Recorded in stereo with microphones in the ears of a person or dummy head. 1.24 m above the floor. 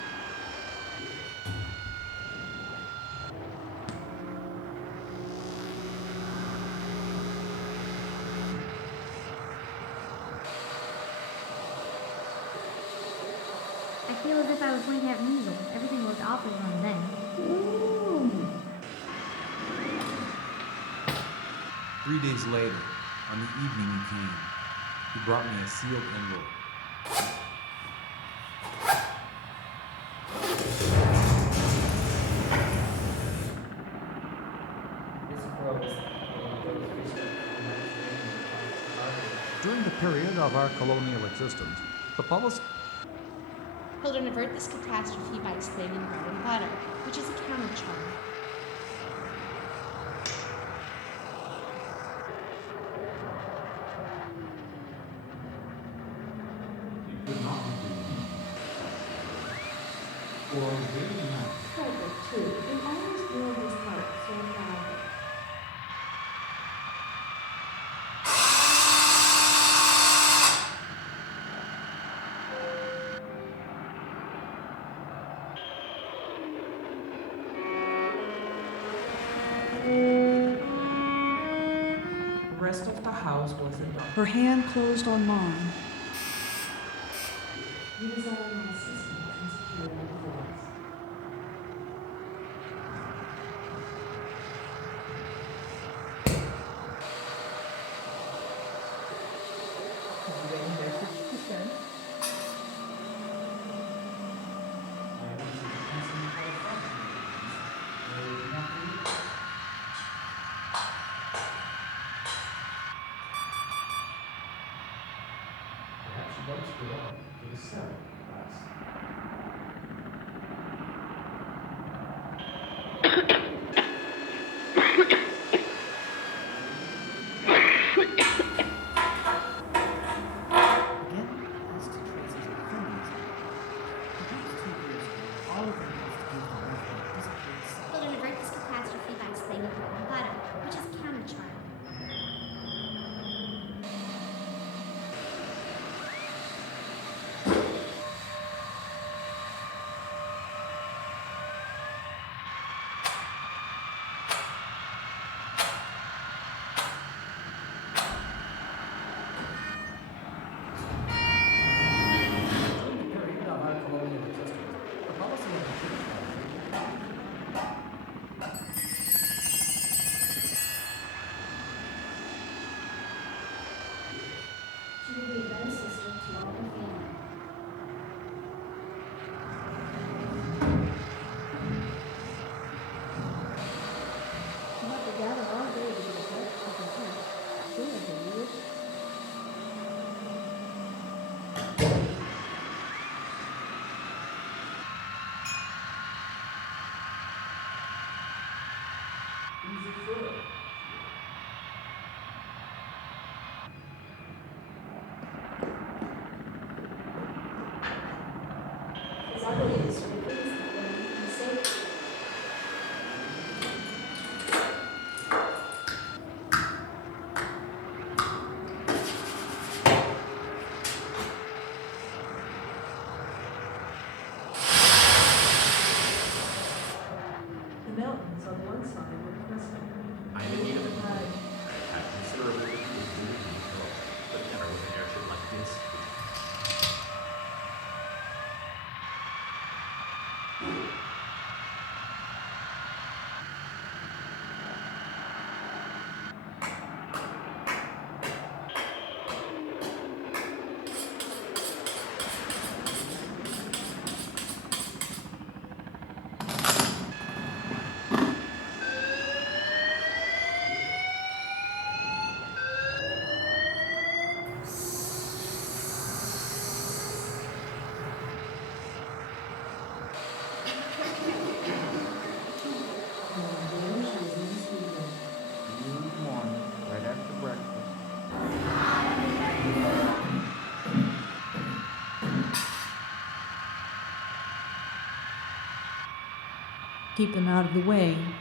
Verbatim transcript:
I feel as if I was going to have measles. Everything looked awfully wrong then. Ooh. Three days later, on the evening he came, he brought me a sealed envelope. During the period of our colonial existence, the policy... He'll avert this catastrophe by explaining bread and butter, which is a counter-charm. It could not be doing. Or really not. Frederick, too. He always knew his heart so loudly. The rest of the house was in dark. Her hand closed on mine. He was all my system and secure in the forest. Did you get any message to send? I wanted to ask him how to fuck me. Nothing. Once put on for the cell class. Again, as to traces of films, perhaps two years ago, all of them have to do with disappeared cells. We'll avert this catastrophe by explaining bread and butter, which is a counter-charm. She would be a better sister to all the family. You have to gather all day to get a breath of content. Sooner than you wish. Easy foot. I believe it's really pleased that when you can say it. The mountains on one side were crystal. I am in need of a guide. I have considerable difficulty in control, but never with an airship like this. Keep them out of the way.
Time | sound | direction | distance
1.4 | a cupboard door | 50° left (ahead or behind) | 1.6 m
3.9 | a microwave | 55° left (ahead or behind) | 1.2 m
14.1 | a woman speaking | 55° left (ahead or behind) | 0.6 m
17.4 | a cat meowing | 50° left (ahead or behind) | 0.9 m
19.6 | a drawer | 10° left (ahead or behind) | 0.6 m
22.1 | a man speaking | 70° right (ahead or behind) | 0.6 m
27.1 | a zipper | centre (ahead or behind) | 1.4 m
30.3 | an explosion | 45° left (ahead or behind) | 3.5 m
32.5 | a clap | 20° right (ahead or behind) | 6 m
35.3 | a man speaking | 30° right (ahead or behind) | 2 m
39.6 | a man speaking | 70° left (ahead or behind) | 0.5 m
41.6 | a sliding door | 70° left (ahead or behind) | 1.0 m
44.0 | a woman speaking | 25° left (ahead or behind) | 0.9 m
50.2 | a dropped coin | 15° left (ahead or behind) | 1.3 m
57.1 | a man speaking | 30° left (ahead or behind) | 3 m
61.8 | a woman speaking | 20° left (ahead or behind) | 2 m
68.2 | a drill | 5° left (ahead or behind) | 4 m
72.5 | a piano | 45° left (ahead or behind) | 3.5 m
77.5 | a violin | 30° left (ahead or behind) | 3.5 m
82.5 | a woman speaking | 80° right | 1.3 m
84.2 | a woman speaking | 45° left (ahead or behind) | 0.5 m
86.1 | a doorbell | 75° left (ahead or behind) | 3 m
88.0 | a woman speaking | 25° left (ahead or behind) | 3.5 m
96.3 | hammering | 25° left (ahead or behind) | 1.3 m
100.3 | a woman speaking | 30° right (ahead or behind) | 1.1 m
102.2 | dishes clattering | 80° left | 1.5 m
105.1 | a man speaking | 20° left (ahead or behind) | 5.5 m
109.0 | hammering | centre (ahead or behind) | 4 m
113.3 | an alarm clock | 60° right (ahead or behind) | 1.6 m
116.0 | a man speaking | 25° right (ahead or behind) | 5.5 m
123.0 | a cough | 40° left (ahead or behind) | 0.6 m
128.2 | scissors | 35° right (ahead or behind) | 1.8 m
131.0 | a man speaking | 70° left (ahead or behind) | 1.1 m
137.9 | a woman speaking | 50° left (ahead or behind) | 1.4 m
141.8 | a bird | 5° right (ahead or behind) | 4.5 m
147.4 | a whoosh | 65° left (ahead or behind) | 1.2 m
153.0 | a rattle | 45° left (ahead or behind) | 1.4 m
158.1 | a sliding door | 30° left (ahead or behind) | 4.5 m
162.8 | a man speaking | 70° left (ahead or behind) | 1.9 m
166.7 | tapping | 15° right (ahead or behind) | 5 m
168.5 | a chime | 55° left (ahead or behind) | 3.5 m
175.0 | a woman speaking | 30° right (ahead or behind) | 4 m
179.7 | a sliding door | 50° right (ahead or behind) | 1.4 m
184.8 | a woman speaking | 20° left (ahead or behind) | 0.8 m
191.6 | a door slam | 20° right (ahead or behind) | 4.5 m
195.4 | a clink | 10° left (ahead or behind) | 4 m
199.6 | a man speaking | centre (ahead or behind) | 4 m
205.2 | running footsteps | 25° right (ahead or behind) | 1.3 m
207.8 | a drawer | 15° left (ahead or behind) | 5.5 m
209.3 | a woman speaking | 20° left (ahead or behind) | 5.5 m
211.6 | a squeak | 75° left (ahead or behind) | 3 m
215.9 | a clap | 55° left (ahead or behind) | 1.9 m
221.1 | crushing | 30° left (ahead or behind) | 3.5 m
224.5 | a splash | 70° right (ahead or behind) | 1.0 m
227.9 | a woman speaking | 5° left (ahead or behind) | 2.5 m
230.3 | a man speaking | 65° right (ahead or behind) | 1.4 m
236.2 | scissors | 15° left (ahead or behind) | 1.5 m
240.6 | a whoosh | 10° right (ahead or behind) | 3.5 m
246.6 | a clap | 15° right (ahead or behind) | 5 m
250.9 | cutlery clinking | 65° right (ahead or behind) | 1.2 m
256.4 | chewing | centre (ahead or behind) | 0.7 m
258.8 | an alarm | 60° left (ahead or behind) | 3 m
264.4 | a hiss | 5° right (ahead or behind) | 1.4 m
270.5 | throat clearing | 45° right (ahead or behind) | 1.3 m
273.3 | a woman speaking | 40° left (ahead or behind) | 3.5 m
275.7 | a man speaking | 5° left (ahead or behind) | 0.8 m
278.3 | singing | 30° left (ahead or behind) | 4 m
280.2 | a rattle | 10° right (ahead or behind) | 3 m
282.5 | dishes clattering | 50° left (ahead or behind) | 1.3 m
287.2 | a woman speaking | 70° left (ahead or behind) | 0.6 m